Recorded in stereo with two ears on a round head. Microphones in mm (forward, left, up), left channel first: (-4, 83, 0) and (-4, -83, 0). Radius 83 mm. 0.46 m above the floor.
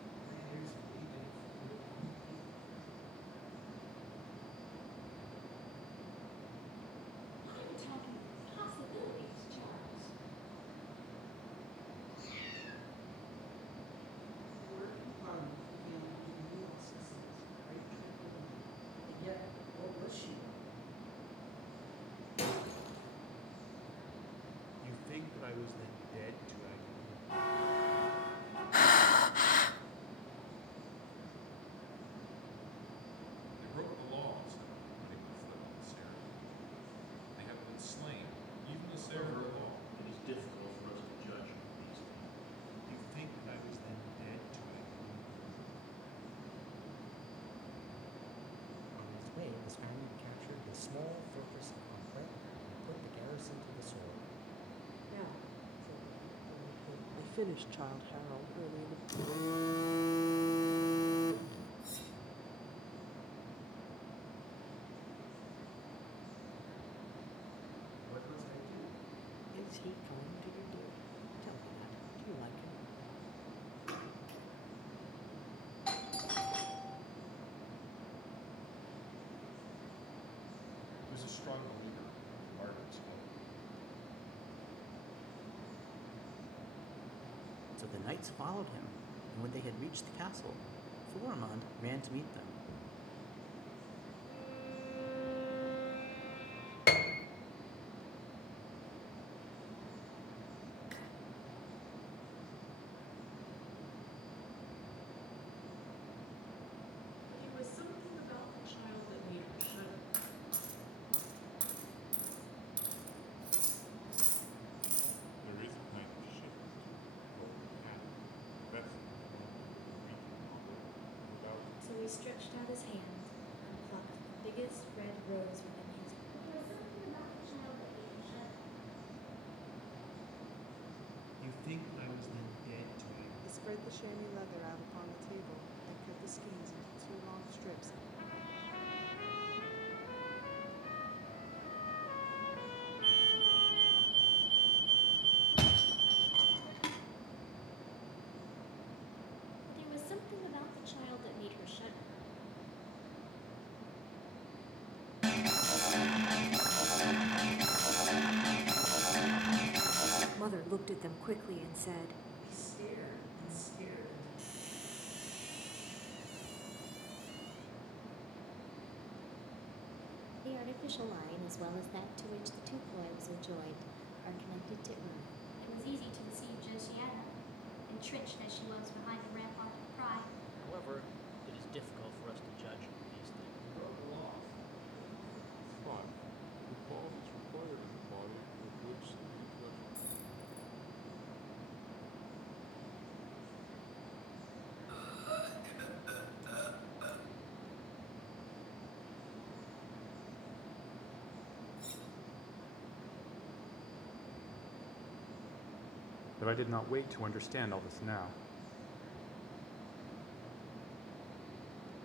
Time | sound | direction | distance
0.2 | a man speaking | 35° left (ahead or behind) | 8 m
2.0 | a thud | 5° left (ahead or behind) | 6.5 m
7.4 | a woman speaking | 30° left (ahead or behind) | 8 m
12.1 | a cat meowing | 55° left (ahead or behind) | 4 m
14.6 | a woman speaking | 10° right (ahead or behind) | 6.5 m
19.1 | a man speaking | 15° right (ahead or behind) | 8 m
22.4 | breaking glass | 35° left (ahead or behind) | 3 m
24.8 | a man speaking | 10° right (ahead or behind) | 1.8 m
27.3 | a buzzer | 35° left (ahead or behind) | 7 m
28.7 | breathing | 45° left (ahead or behind) | 0.5 m
33.6 | a man speaking | 65° right (ahead or behind) | 3.5 m
39.0 | a man speaking | 60° left (ahead or behind) | 4.5 m
42.9 | a man speaking | 50° right (ahead or behind) | 3 m
49.0 | a man speaking | 35° right (ahead or behind) | 1.6 m
55.1 | a woman speaking | 45° right (ahead or behind) | 1.7 m
57.2 | a woman speaking | 25° right (ahead or behind) | 0.8 m
59.1 | a phone buzzing | 20° left (ahead or behind) | 0.6 m
61.8 | cutlery clinking | 20° left (ahead or behind) | 10 m
68.1 | a man speaking | 70° right (ahead or behind) | 4.5 m
69.5 | a man speaking | 40° left (ahead or behind) | 0.9 m
73.9 | a pop | centre (ahead or behind) | 6.5 m
75.9 | a doorbell | 5° left (ahead or behind) | 1.2 m
81.1 | a man speaking | 25° left (ahead or behind) | 2.5 m
87.8 | a man speaking | 15° right (ahead or behind) | 1.0 m
92.7 | a thud | 45° left (ahead or behind) | 2.5 m
94.3 | a violin | 40° left (ahead or behind) | 3 m
96.9 | a piano | 55° left (ahead or behind) | 1.0 m
100.9 | a clap | 5° right (ahead or behind) | 6 m
107.3 | a woman speaking | 60° left (ahead or behind) | 5.5 m
109.6 | a dropped coin | 30° right (ahead or behind) | 4 m
115.4 | a man speaking | 40° left (ahead or behind) | 1.9 m
121.8 | a woman speaking | 35° left (ahead or behind) | 2 m
126.3 | a woman speaking | 15° right (ahead or behind) | 6.5 m
131.4 | a man speaking | 45° right (ahead or behind) | 4 m
133.4 | a woman speaking | 20° right (ahead or behind) | 0.8 m
138.2 | a trumpet | 40° left (ahead or behind) | 1.4 m
143.0 | a fire alarm | 35° right (ahead or behind) | 2.5 m
145.6 | a thud | 25° left (ahead or behind) | 3 m
149.7 | a woman speaking | 35° left (ahead or behind) | 1.3 m
155.2 | an alarm | centre (ahead or behind) | 1.8 m
160.4 | a woman speaking | 10° right (ahead or behind) | 0.9 m
162.4 | a woman speaking | 35° right (ahead or behind) | 6 m
164.4 | a squeak | 5° right (ahead or behind) | 1.6 m
170.4 | a woman speaking | 35° right (ahead or behind) | 1.4 m
175.6 | a woman speaking | 65° left (ahead or behind) | 3 m
180.6 | a man speaking | centre (ahead or behind) | 1.1 m
183.6 | a man speaking | 15° right (ahead or behind) | 6.5 m
185.8 | a man speaking | 35° right (ahead or behind) | 1.2 m
189.9 | keys jangling | 15° left (ahead or behind) | 1.3 m
194.9 | breathing | 80° right | 3.5 m
201.8 | cutlery clinking | 5° left (ahead or behind) | 3 m
206.4 | a man speaking | 15° left (ahead or behind) | 0.8 m